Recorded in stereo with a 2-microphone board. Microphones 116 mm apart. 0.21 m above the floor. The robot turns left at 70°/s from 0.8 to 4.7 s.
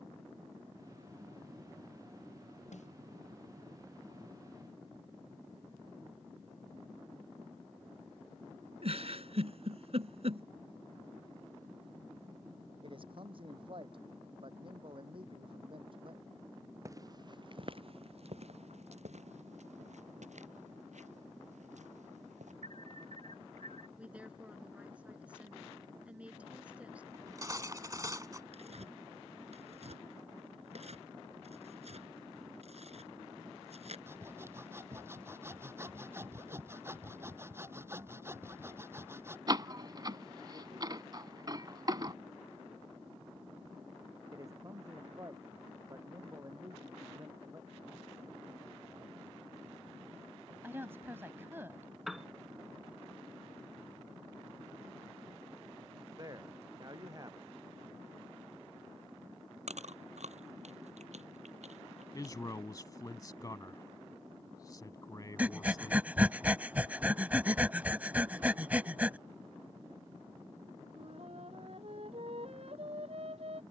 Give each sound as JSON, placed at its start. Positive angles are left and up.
{"t": 2.7, "sound": "a snare drum", "side_deg": 80}
{"t": 8.8, "sound": "a giggle", "side_deg": -60}
{"t": 12.8, "sound": "a man speaking", "side_deg": -45}
{"t": 16.9, "sound": "footsteps", "side_deg": -25}
{"t": 22.6, "sound": "an alarm", "side_deg": -75}
{"t": 24.0, "sound": "a woman speaking", "side_deg": -10}
{"t": 27.1, "sound": "cutlery clinking", "side_deg": -30}
{"t": 28.5, "sound": "tearing paper", "side_deg": -65}
{"t": 34.1, "sound": "sawing", "side_deg": -20}
{"t": 39.5, "sound": "a door slam", "side_deg": -35}
{"t": 44.3, "sound": "a man speaking", "side_deg": -30}
{"t": 50.6, "sound": "a woman speaking", "side_deg": -20}
{"t": 52.1, "sound": "a piano", "side_deg": 0}
{"t": 56.1, "sound": "a man speaking", "side_deg": -35}
{"t": 59.7, "sound": "chewing", "side_deg": -75}
{"t": 62.1, "sound": "a man speaking", "side_deg": 30}
{"t": 65.4, "sound": "breathing", "side_deg": -15}
{"t": 70.9, "sound": "a flute", "side_deg": -60}